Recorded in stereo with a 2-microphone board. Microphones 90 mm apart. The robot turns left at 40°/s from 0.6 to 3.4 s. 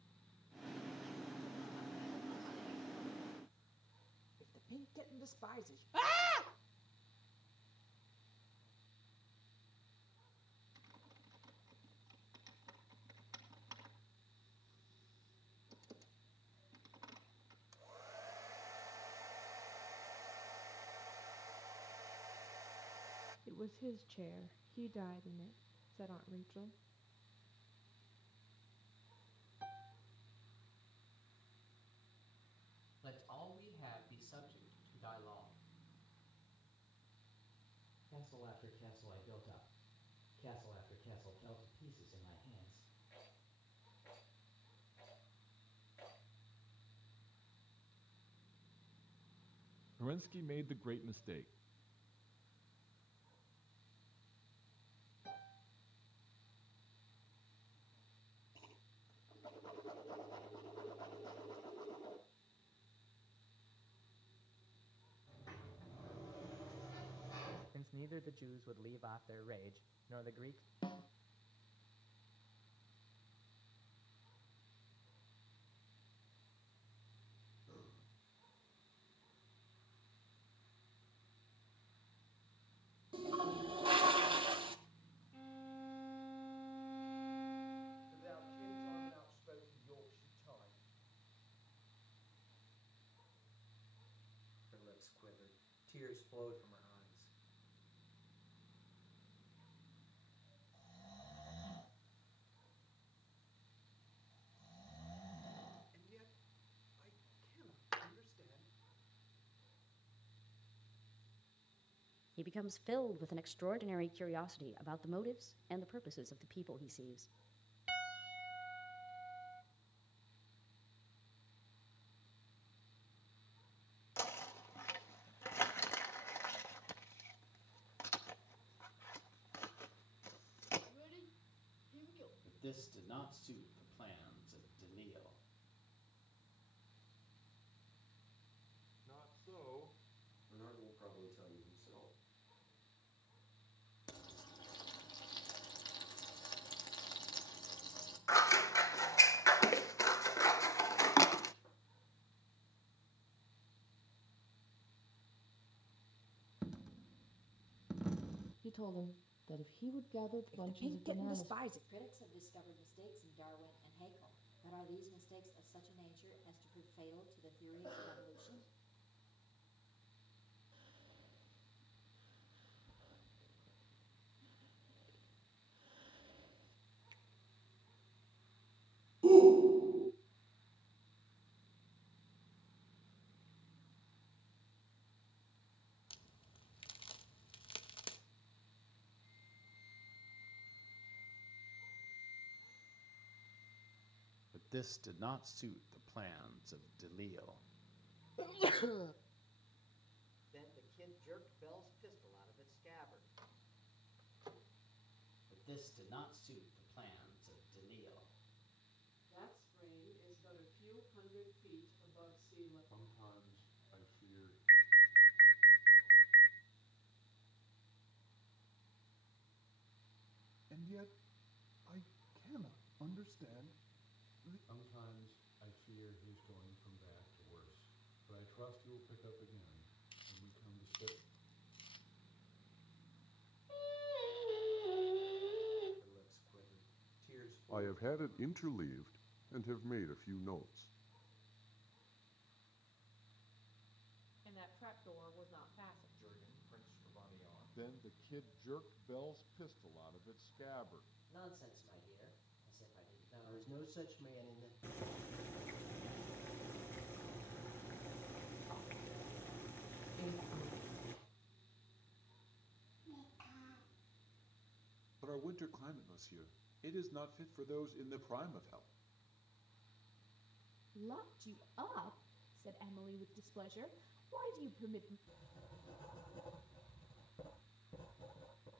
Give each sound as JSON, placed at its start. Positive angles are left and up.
{"t": 4.4, "sound": "a woman speaking", "side_deg": 45, "distance_m": 2.0}
{"t": 5.9, "sound": "a scream", "side_deg": -5, "distance_m": 2.0}
{"t": 10.8, "sound": "typing on a keyboard", "side_deg": -40, "distance_m": 2.5}
{"t": 17.7, "sound": "a hair dryer", "side_deg": -35, "distance_m": 0.7}
{"t": 23.5, "sound": "a woman speaking", "side_deg": 5, "distance_m": 0.7}
{"t": 29.6, "sound": "a piano", "side_deg": -20, "distance_m": 1.0}
{"t": 33.0, "sound": "a man speaking", "side_deg": 70, "distance_m": 8.5}
{"t": 38.1, "sound": "a man speaking", "side_deg": 85, "distance_m": 3.5}
{"t": 43.1, "sound": "a rattle", "side_deg": 30, "distance_m": 9.5}
{"t": 50.0, "sound": "a man speaking", "side_deg": -20, "distance_m": 0.6}
{"t": 55.2, "sound": "a piano", "side_deg": 30, "distance_m": 6.0}
{"t": 58.5, "sound": "a whoosh", "side_deg": 55, "distance_m": 7.0}
{"t": 65.3, "sound": "a sliding door", "side_deg": 45, "distance_m": 6.0}
{"t": 67.7, "sound": "a man speaking", "side_deg": -50, "distance_m": 0.9}
{"t": 70.8, "sound": "a snare drum", "side_deg": 60, "distance_m": 0.5}
{"t": 77.7, "sound": "breathing", "side_deg": 45, "distance_m": 5.0}
{"t": 83.1, "sound": "a toilet flushing", "side_deg": -70, "distance_m": 1.2}
{"t": 85.3, "sound": "a violin", "side_deg": 20, "distance_m": 2.0}
{"t": 88.1, "sound": "a man speaking", "side_deg": 5, "distance_m": 4.0}
{"t": 94.7, "sound": "a man speaking", "side_deg": 30, "distance_m": 5.0}
{"t": 100.7, "sound": "snoring", "side_deg": 50, "distance_m": 5.0}
{"t": 105.9, "sound": "a man speaking", "side_deg": 10, "distance_m": 5.0}
{"t": 107.9, "sound": "a clap", "side_deg": 10, "distance_m": 3.0}
{"t": 112.4, "sound": "a woman speaking", "side_deg": 0, "distance_m": 0.9}
{"t": 117.9, "sound": "a piano", "side_deg": -15, "distance_m": 1.2}
{"t": 124.2, "sound": "knocking", "side_deg": 30, "distance_m": 0.9}
{"t": 130.8, "sound": "a child speaking", "side_deg": 75, "distance_m": 3.5}
{"t": 132.4, "sound": "a man speaking", "side_deg": 80, "distance_m": 3.0}
{"t": 139.1, "sound": "a man speaking", "side_deg": 20, "distance_m": 3.5}
{"t": 140.5, "sound": "a man speaking", "side_deg": 35, "distance_m": 8.0}
{"t": 144.1, "sound": "frying", "side_deg": 55, "distance_m": 1.8}
{"t": 148.3, "sound": "scissors", "side_deg": 35, "distance_m": 0.6}
{"t": 151.6, "sound": "footsteps", "side_deg": 55, "distance_m": 9.5}
{"t": 156.6, "sound": "a dropped coin", "side_deg": -10, "distance_m": 0.7}
{"t": 158.6, "sound": "a woman speaking", "side_deg": 75, "distance_m": 1.5}
{"t": 160.5, "sound": "a woman speaking", "side_deg": -65, "distance_m": 1.3}
{"t": 161.9, "sound": "a woman speaking", "side_deg": 80, "distance_m": 4.0}
{"t": 167.7, "sound": "a cough", "side_deg": 60, "distance_m": 3.0}
{"t": 170.7, "sound": "whispering", "side_deg": -70, "distance_m": 1.3}
{"t": 177.1, "sound": "a finger snap", "side_deg": -55, "distance_m": 0.8}
{"t": 179.2, "sound": "a shout", "side_deg": -70, "distance_m": 0.5}
{"t": 186.1, "sound": "a crack", "side_deg": 80, "distance_m": 0.8}
{"t": 189.2, "sound": "a flute", "side_deg": 60, "distance_m": 6.0}
{"t": 194.5, "sound": "a man speaking", "side_deg": -40, "distance_m": 0.9}
{"t": 198.4, "sound": "a sneeze", "side_deg": 80, "distance_m": 0.8}
{"t": 200.5, "sound": "a man speaking", "side_deg": 5, "distance_m": 4.0}
{"t": 203.4, "sound": "a microwave", "side_deg": -50, "distance_m": 1.4}
{"t": 205.5, "sound": "a man speaking", "side_deg": 70, "distance_m": 8.0}
{"t": 209.3, "sound": "a woman speaking", "side_deg": 60, "distance_m": 9.5}
{"t": 212.9, "sound": "a man speaking", "side_deg": 70, "distance_m": 7.5}
{"t": 214.7, "sound": "an alarm", "side_deg": -30, "distance_m": 0.6}
{"t": 220.7, "sound": "a man speaking", "side_deg": -40, "distance_m": 1.9}
{"t": 224.7, "sound": "a man speaking", "side_deg": 85, "distance_m": 6.5}
{"t": 230.1, "sound": "chewing", "side_deg": 75, "distance_m": 0.7}
{"t": 233.7, "sound": "singing", "side_deg": 80, "distance_m": 4.0}
{"t": 236.0, "sound": "a man speaking", "side_deg": 35, "distance_m": 6.0}
{"t": 237.7, "sound": "a man speaking", "side_deg": 35, "distance_m": 0.5}
{"t": 244.4, "sound": "a woman speaking", "side_deg": 80, "distance_m": 2.5}
{"t": 246.2, "sound": "a man speaking", "side_deg": 60, "distance_m": 7.0}
{"t": 247.8, "sound": "a man speaking", "side_deg": 55, "distance_m": 1.1}
{"t": 251.3, "sound": "a man speaking", "side_deg": 65, "distance_m": 4.5}
{"t": 253.4, "sound": "a man speaking", "side_deg": 50, "distance_m": 5.0}
{"t": 254.8, "sound": "boiling", "side_deg": 25, "distance_m": 3.5}
{"t": 260.2, "sound": "a woman speaking", "side_deg": 75, "distance_m": 9.0}
{"t": 263.0, "sound": "a child speaking", "side_deg": 35, "distance_m": 10.0}
{"t": 265.2, "sound": "a man speaking", "side_deg": -40, "distance_m": 1.6}
{"t": 270.9, "sound": "a woman speaking", "side_deg": -55, "distance_m": 1.6}
{"t": 275.3, "sound": "writing", "side_deg": 65, "distance_m": 6.0}